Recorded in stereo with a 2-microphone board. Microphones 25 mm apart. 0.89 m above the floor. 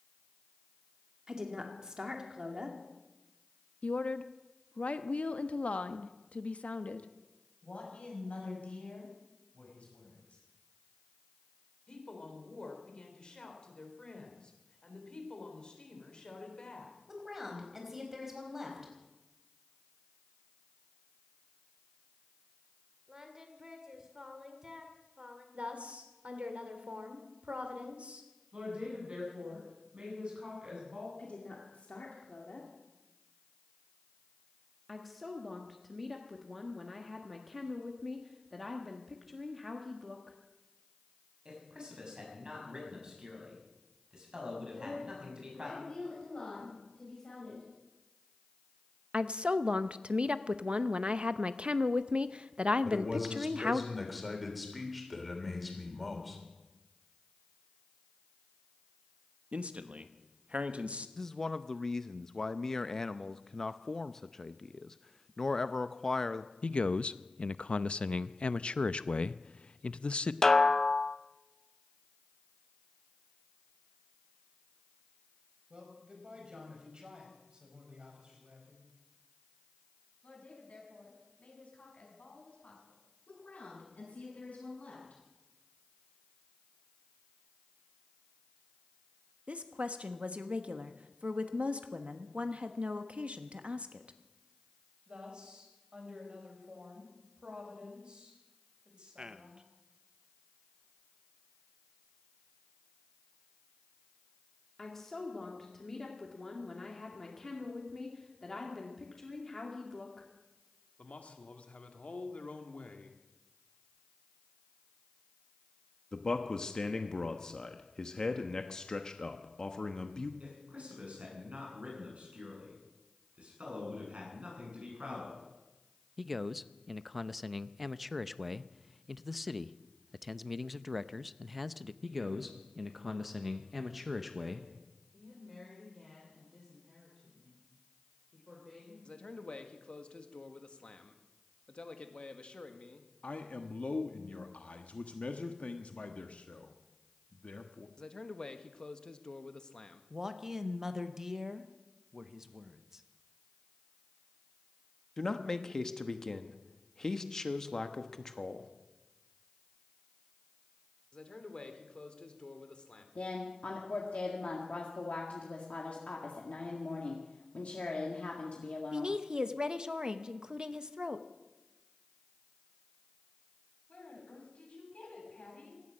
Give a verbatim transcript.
I did not start, Clodagh. He ordered, "Right wheel into line," to be sounded. "What in, mother dear?" were his words. People on the wharf began to shout to their friends, and the people on the steamer shouted back. "Look round and see if there is one left." London Bridge is falling down, falling. Thus, under another form, Providence. Lord David, therefore, made his cock as bald. I did not start, Clodagh. I've so longed to meet up with one when I had my camera with me that I've been picturing how he'd look. If Chrysippus had not written obscurely, this fellow would have had nothing to be proud of. Right wheel into line, to be sounded. I've so longed to meet up with one when I had my camera with me that I've but been it was picturing his how. It was an excited speech that amazed me most. Instantly, Harrington. This is one of the reasons why mere animals cannot form such ideas, nor ever acquire. He goes, in a condescending, amateurish way, into the city. Well, goodbye, John, if you try it, said one of the officers, laughing. Lord David, therefore, made his cock as bald as possible. Look round and see if there is one left. This question was irregular, for with most women one had no occasion to ask it. Thus, under another form, Providence, et cetera. And I've so longed to meet up with one when I had my camera with me that I've been picturing how he'd look. The Musloves have it all their own way. The buck was standing broadside, his head and neck stretched up, offering a beauty. If Chrysippus had not written obscurely, this fellow would have had nothing to be proud of. He goes, in a condescending, amateurish way, into the city, attends meetings of directors, and has to do. He goes, in a condescending, amateurish way. He had married again and disinherited me. He forbade me. As I turned away, he closed his door with a slam. A delicate way of assuring me, I am low in your eyes, which measure things by their show. Therefore. As I turned away, he closed his door with a slam. Walk in, mother dear, were his words. Do not make haste to begin. Haste shows lack of control. As I turned away, he closed his door with a slam. Then, on the fourth day of the month, Roscoe walked into his father's office at nine in the morning, when Sheridan happened to be alone. Beneath he is reddish-orange, including his throat.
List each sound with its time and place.
1.3 s a woman speaking: 30° right (ahead or behind), 2.5 m
3.8 s a woman speaking: 70° left (ahead or behind), 0.9 m
7.6 s a man speaking: 70° left (ahead or behind), 6 m
11.9 s a woman speaking: 45° left (ahead or behind), 3.5 m
17.1 s a woman speaking: 15° right (ahead or behind), 4.5 m
23.1 s singing: 25° right (ahead or behind), 2.0 m
25.5 s a woman speaking: 65° right (ahead or behind), 2.5 m
28.5 s a woman speaking: 45° right (ahead or behind), 8.5 m
31.2 s a woman speaking: 75° left (ahead or behind), 2 m
34.9 s a woman speaking: 5° right (ahead or behind), 1.4 m
41.5 s a man speaking: 35° right (ahead or behind), 6.5 m
44.7 s a woman speaking: 45° left (ahead or behind), 6 m
49.1 s a woman speaking: 50° right (ahead or behind), 0.7 m
52.8 s a man speaking: 5° right (ahead or behind), 3.5 m
59.5 s a man speaking: 60° right (ahead or behind), 1.0 m
61.2 s a man speaking: 20° left (ahead or behind), 0.5 m
66.6 s a man speaking: 55° left (ahead or behind), 0.5 m
70.4 s a snare drum: 25° left (ahead or behind), 0.6 m
75.7 s a man speaking: 35° right (ahead or behind), 5 m
80.2 s a woman speaking: 85° left, 6 m
83.3 s a woman speaking: 85° left, 7 m
89.5 s a woman speaking: 60° right (ahead or behind), 1.3 m
95.1 s a woman speaking: 45° right (ahead or behind), 5.5 m
99.2 s a man speaking: 35° right (ahead or behind), 0.5 m
104.8 s a woman speaking: 15° left (ahead or behind), 2.5 m
111.0 s a man speaking: 70° left (ahead or behind), 1.9 m
116.1 s a man speaking: 35° left (ahead or behind), 1.0 m
120.4 s a man speaking: 65° right (ahead or behind), 7.5 m
126.2 s a man speaking: centre (ahead or behind), 0.5 m
132.0 s a man speaking: 5° right (ahead or behind), 1.0 m
135.1 s a woman speaking: centre (ahead or behind), 4 m
139.1 s a man speaking: 55° left (ahead or behind), 1.6 m
143.2 s a man speaking: 75° left (ahead or behind), 1.1 m
148.0 s a man speaking: 35° left (ahead or behind), 1.1 m
150.1 s a man speaking: 15° right (ahead or behind), 0.9 m
155.2 s a man speaking: 25° left (ahead or behind), 1.0 m
161.1 s a man speaking: 45° left (ahead or behind), 2 m
163.2 s a woman speaking: 65° left (ahead or behind), 1.9 m
168.9 s a woman speaking: 30° right (ahead or behind), 0.9 m
173.9 s a woman speaking: 65° left (ahead or behind), 7 m